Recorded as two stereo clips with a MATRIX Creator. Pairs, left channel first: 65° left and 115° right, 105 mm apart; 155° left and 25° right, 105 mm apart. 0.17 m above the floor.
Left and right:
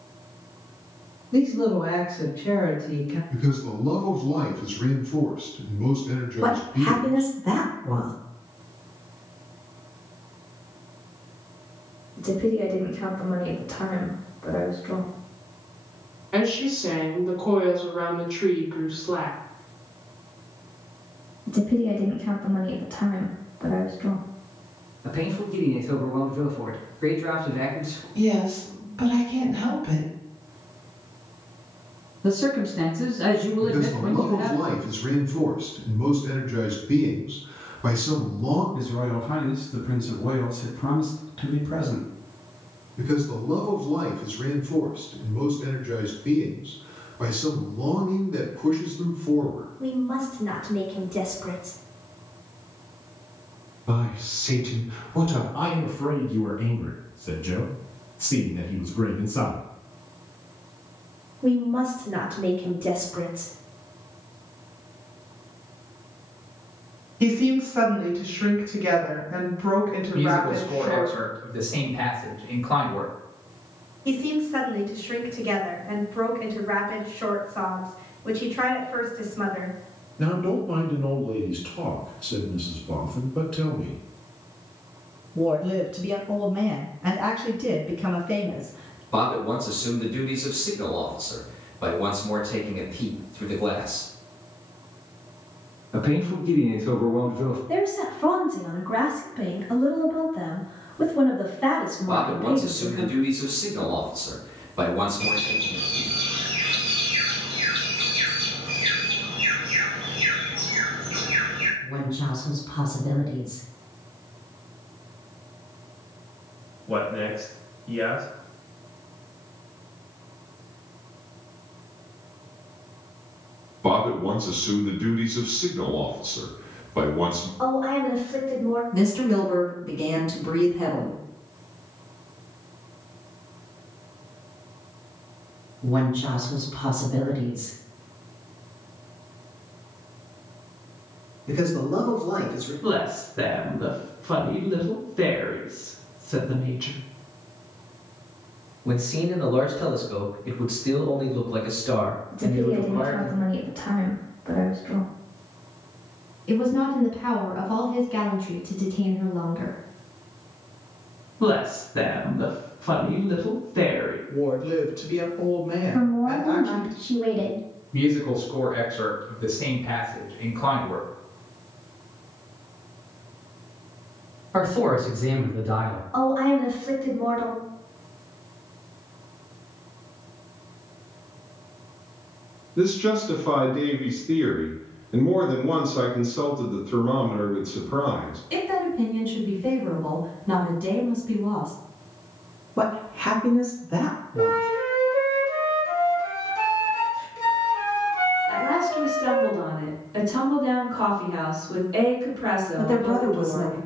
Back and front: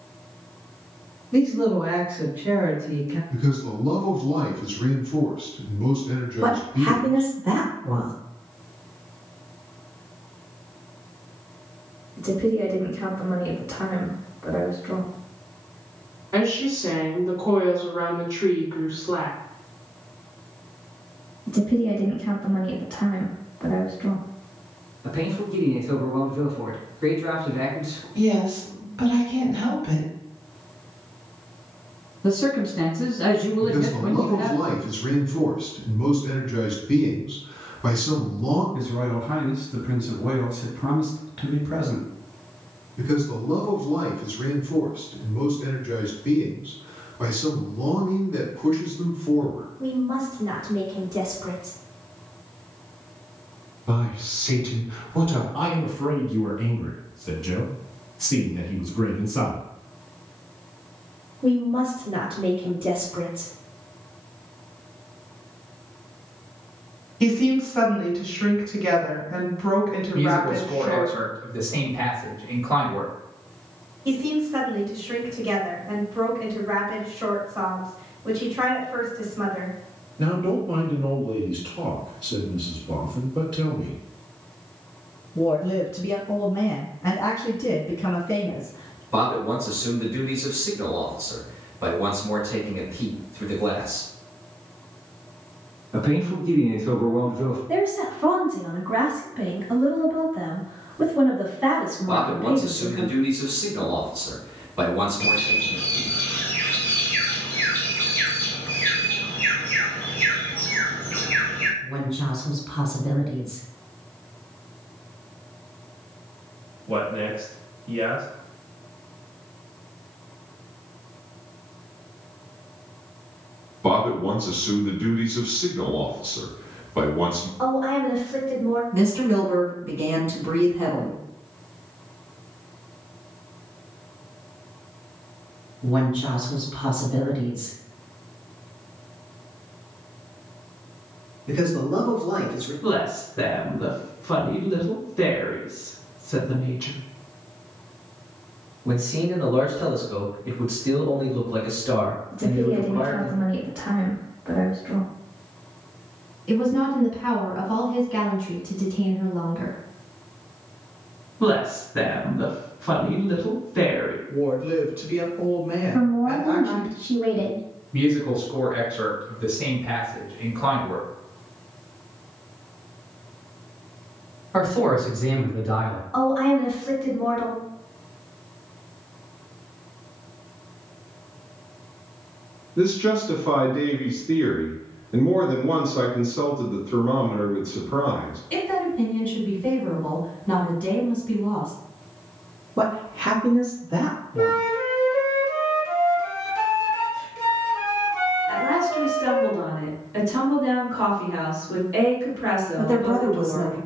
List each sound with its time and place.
1.3 s a man speaking: 70° left, 1.2 m; by 3.2 s 15° right, 1.1 m
3.3 s a man speaking: 20° right, 1.8 m
6.4 s a woman speaking: 30° right, 1.2 m
12.2 s a woman speaking: 20° left, 1.5 m
16.3 s a woman speaking: 25° right, 1.8 m
21.5 s a woman speaking: 105° left, 1.4 m
25.0 s a man speaking: 65° right, 1.6 m
28.1 s a woman speaking: 65° right, 1.6 m
32.2 s a man speaking: 130° right, 1.5 m
33.6 s a man speaking: 120° right, 1.4 m
38.7 s a man speaking: 60° left, 1.3 m
43.0 s a man speaking: 60° right, 1.1 m
49.8 s a woman speaking: 30° right, 2.0 m
53.9 s a man speaking: 70° right, 1.2 m
55.5 s a man speaking: 80° left, 1.0 m
61.4 s a woman speaking: 40° right, 1.8 m
67.2 s a woman speaking: 130° right, 1.1 m
70.1 s a woman speaking: 15° right, 1.8 m
74.0 s a woman speaking: 60° right, 1.9 m
80.2 s a man speaking: 10° right, 1.5 m
85.3 s a woman speaking: straight behind, 1.4 m
89.1 s a man speaking: 20° left, 1.4 m
95.9 s a man speaking: 50° right, 1.3 m
97.7 s a woman speaking: 15° left, 1.0 m
102.1 s a man speaking: 70° right, 2.0 m
105.2 s a bird: 130° right, 0.6 m
111.8 s a woman speaking: 70° left, 1.2 m
116.9 s a man speaking: 20° right, 1.9 m
123.8 s a man speaking: 70° right, 1.1 m
127.6 s a woman speaking: 90° right, 1.1 m
128.9 s a woman speaking: 30° left, 1.4 m
135.8 s a woman speaking: 80° right, 1.6 m
141.5 s a man speaking: 85° right, 1.5 m
142.8 s a woman speaking: 175° right, 1.1 m
148.8 s a man speaking: 55° right, 1.9 m
152.3 s a woman speaking: 25° left, 1.3 m
156.5 s a woman speaking: 105° left, 1.0 m
161.4 s a woman speaking: 70° left, 1.4 m
164.3 s a woman speaking: 40° left, 1.3 m
165.9 s a woman speaking: straight ahead, 1.1 m
167.9 s a woman speaking: 50° left, 1.3 m
174.5 s a man speaking: 120° right, 1.2 m
176.1 s a woman speaking: 110° right, 1.1 m
182.8 s a man speaking: 25° right, 1.6 m
188.5 s a woman speaking: 150° right, 1.2 m
192.8 s a woman speaking: 10° right, 1.6 m
194.3 s a flute: 80° left, 1.0 m
198.5 s a woman speaking: 75° right, 1.6 m
202.8 s a woman speaking: 20° left, 1.1 m